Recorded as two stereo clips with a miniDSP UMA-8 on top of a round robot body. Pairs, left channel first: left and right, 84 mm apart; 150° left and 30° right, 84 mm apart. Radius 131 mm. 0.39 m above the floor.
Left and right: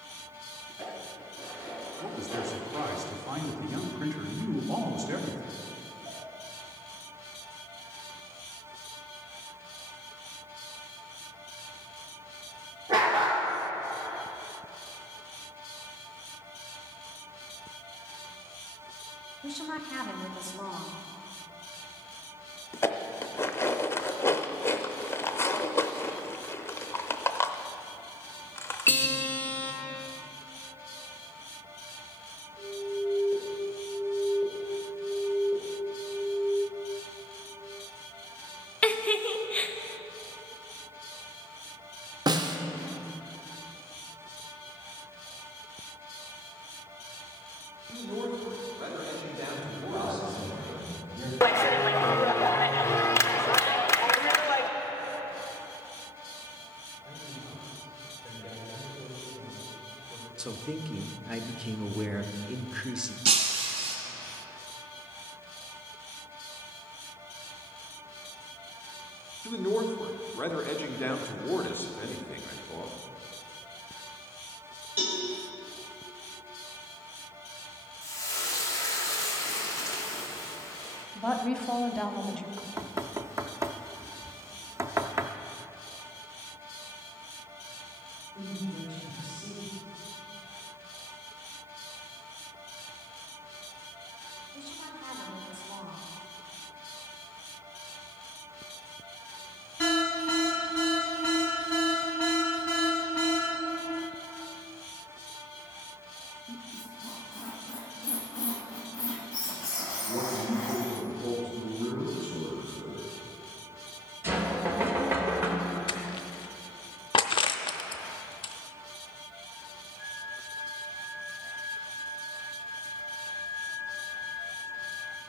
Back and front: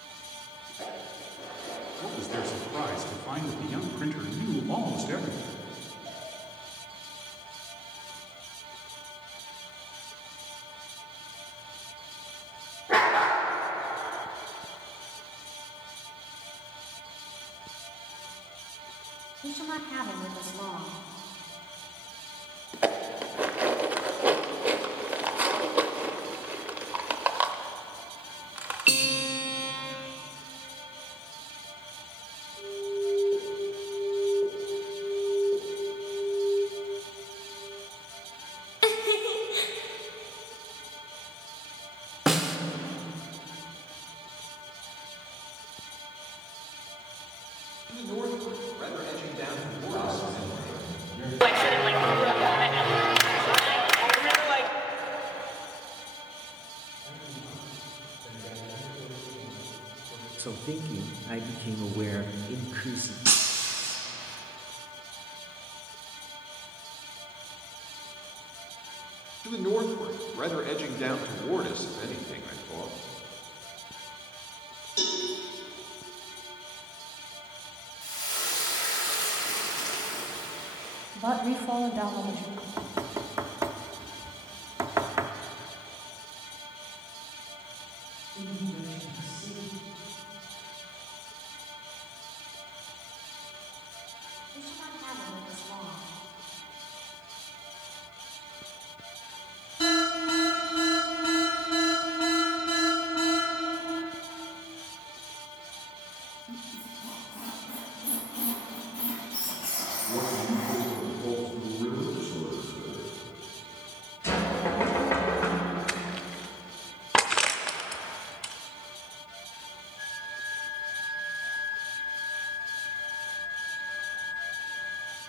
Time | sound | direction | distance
0.7 | dishes clattering | 160° right | 4 m
2.0 | a man speaking | 125° right | 1.5 m
6.0 | a cowbell | 125° right | 3 m
12.9 | a dog barking | 130° right | 2.5 m
19.4 | a woman speaking | 175° right | 1.4 m
22.7 | dishes clattering | 40° left | 0.6 m
28.9 | a guitar | 160° left | 1.2 m
32.6 | an alarm | 80° right | 2.5 m
38.8 | a giggle | 160° left | 0.7 m
42.3 | a snare drum | 115° right | 0.9 m
47.9 | a man speaking | 110° right | 3 m
49.8 | a man speaking | 135° right | 3.5 m
51.4 | a clap | 65° left | 0.7 m
57.0 | a man speaking | straight behind | 3 m
60.4 | a man speaking | 25° right | 0.8 m
63.2 | breaking glass | 95° right | 0.6 m
69.4 | a man speaking | 100° left | 1.1 m
75.0 | a cowbell | 155° right | 3 m
78.0 | frying | 130° left | 1.9 m
81.2 | a woman speaking | 15° left | 0.9 m
82.6 | knocking | 60° right | 0.6 m
88.3 | a man speaking | 110° right | 3 m
94.5 | a woman speaking | 90° right | 2 m
99.8 | an alarm | 165° left | 3 m
106.5 | a squeak | 155° left | 2.5 m
110.0 | a man speaking | 75° right | 2.5 m
114.2 | knocking | 150° right | 1.1 m
115.9 | crushing | 65° left | 0.5 m
120.0 | a flute | 170° right | 3.5 m